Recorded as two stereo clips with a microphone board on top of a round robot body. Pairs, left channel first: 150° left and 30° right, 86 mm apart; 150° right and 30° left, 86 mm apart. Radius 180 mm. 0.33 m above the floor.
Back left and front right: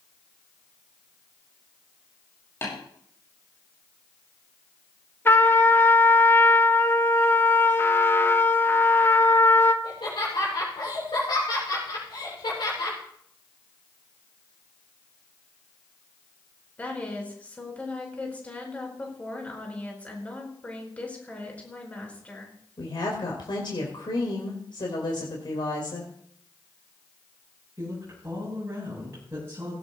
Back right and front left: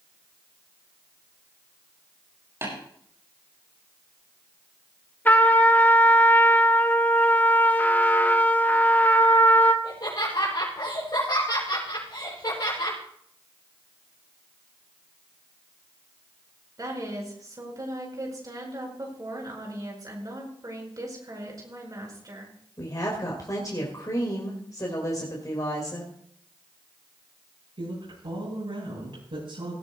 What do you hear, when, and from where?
2.6 s tapping: 90° left, 10 m
5.2 s a trumpet: 170° left, 1.2 m
9.8 s laughter: 170° left, 5 m
16.8 s a woman speaking: 75° left, 5.5 m
22.8 s a woman speaking: 165° left, 3 m
27.8 s a woman speaking: 30° left, 8.5 m